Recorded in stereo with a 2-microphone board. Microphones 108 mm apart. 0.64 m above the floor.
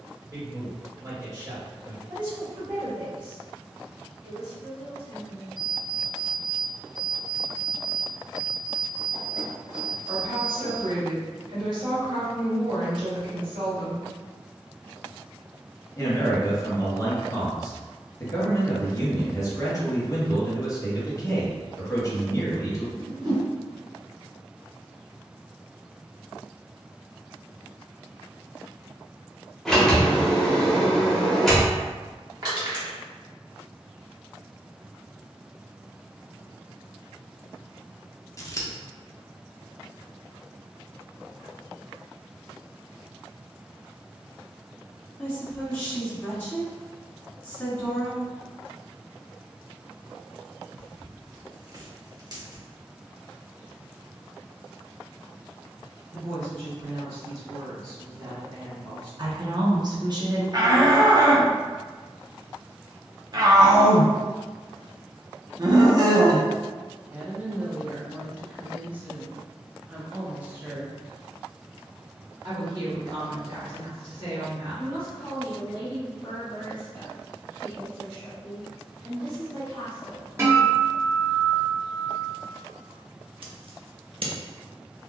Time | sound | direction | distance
0.3 | a man speaking | 30° right (ahead or behind) | 1.7 m
2.1 | a woman speaking | 45° right (ahead or behind) | 1.6 m
4.2 | a woman speaking | 65° left (ahead or behind) | 1.6 m
5.5 | an alarm clock | 60° right (ahead or behind) | 1.5 m
10.1 | a woman speaking | 55° right (ahead or behind) | 1.9 m
16.0 | a man speaking | 30° left (ahead or behind) | 0.9 m
22.9 | a whoosh | 45° right (ahead or behind) | 1.9 m
29.6 | a sliding door | 5° left (ahead or behind) | 0.9 m
32.4 | crushing | 40° right (ahead or behind) | 1.1 m
38.4 | scissors | 30° left (ahead or behind) | 0.5 m
45.2 | a woman speaking | 20° left (ahead or behind) | 1.6 m
50.8 | tearing paper | 40° right (ahead or behind) | 0.8 m
56.1 | a woman speaking | 40° right (ahead or behind) | 1.0 m
59.2 | a woman speaking | 40° right (ahead or behind) | 0.7 m
60.5 | a shout | 40° right (ahead or behind) | 0.7 m
67.1 | a woman speaking | 15° right (ahead or behind) | 0.7 m
72.4 | a woman speaking | 45° right (ahead or behind) | 1.6 m
74.8 | a woman speaking | 40° left (ahead or behind) | 1.7 m
80.4 | a guitar | 25° right (ahead or behind) | 0.8 m
83.4 | scissors | 55° right (ahead or behind) | 0.6 m